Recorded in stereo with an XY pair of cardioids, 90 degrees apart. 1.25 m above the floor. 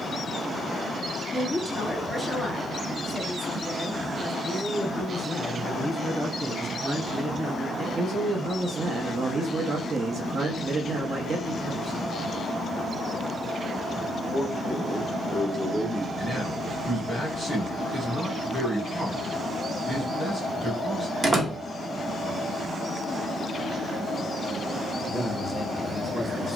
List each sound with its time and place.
1.3 s a woman speaking: 10° right, 1.9 m
4.4 s a man speaking: 20° right, 2 m
8.0 s a man speaking: 55° right, 0.7 m
14.3 s a man speaking: 10° right, 0.9 m
16.2 s a man speaking: 50° right, 2 m
21.2 s a door slam: 35° right, 1.0 m
25.0 s a man speaking: 15° right, 1.1 m